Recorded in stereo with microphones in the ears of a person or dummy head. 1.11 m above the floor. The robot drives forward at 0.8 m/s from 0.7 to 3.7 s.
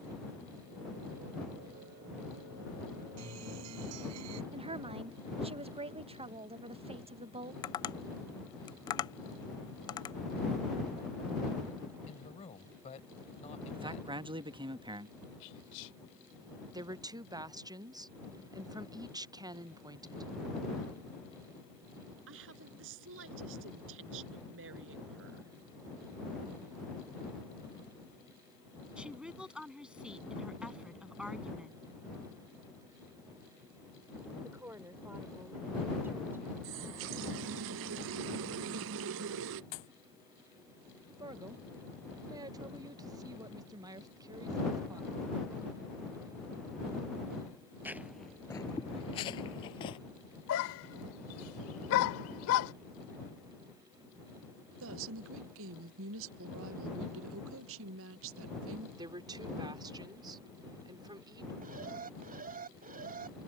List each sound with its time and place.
3.2 s a guitar: 80° right; by 4.4 s 75° right (ahead or behind)
4.5 s a woman speaking: 25° right (ahead or behind)
7.6 s tapping: 20° left (ahead or behind)
12.1 s a man speaking: 35° left (ahead or behind)
13.8 s a man speaking: 20° right (ahead or behind)
15.4 s whispering: 65° left (ahead or behind)
16.7 s a woman speaking: 20° right (ahead or behind)
22.3 s a woman speaking: 70° right (ahead or behind)
29.0 s a woman speaking: 5° right (ahead or behind)
34.4 s a woman speaking: 15° right (ahead or behind)
36.6 s a running tap: 65° right (ahead or behind)
39.7 s a pop: 35° left (ahead or behind)
41.2 s a man speaking: 20° right (ahead or behind)
47.9 s footsteps: 10° right (ahead or behind); by 50.0 s 25° left (ahead or behind)
50.5 s a dog barking: 75° left (ahead or behind)
54.8 s a woman speaking: 65° right (ahead or behind)
59.0 s a woman speaking: 25° right (ahead or behind)
61.6 s an alarm: 40° right (ahead or behind)